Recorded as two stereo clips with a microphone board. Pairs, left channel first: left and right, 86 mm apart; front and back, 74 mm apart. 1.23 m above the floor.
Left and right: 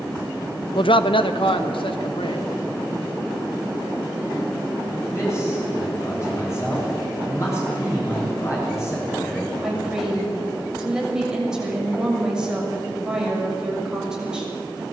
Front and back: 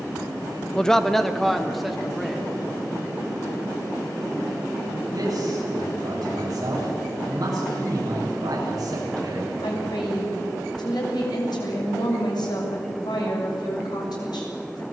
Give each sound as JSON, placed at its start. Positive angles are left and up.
{"t": 0.8, "sound": "a man speaking", "azimuth_deg": 75, "distance_m": 0.7}
{"t": 5.1, "sound": "a man speaking", "azimuth_deg": 145, "distance_m": 8.0}
{"t": 9.6, "sound": "a woman speaking", "azimuth_deg": -10, "distance_m": 7.0}